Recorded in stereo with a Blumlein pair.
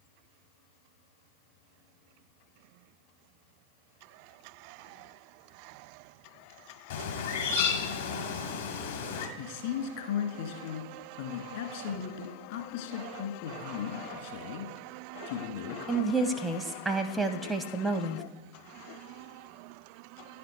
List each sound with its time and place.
6.9 s a bird: 60° left, 1.2 m
9.4 s a man speaking: 55° left, 1.3 m
15.9 s a woman speaking: 10° right, 0.5 m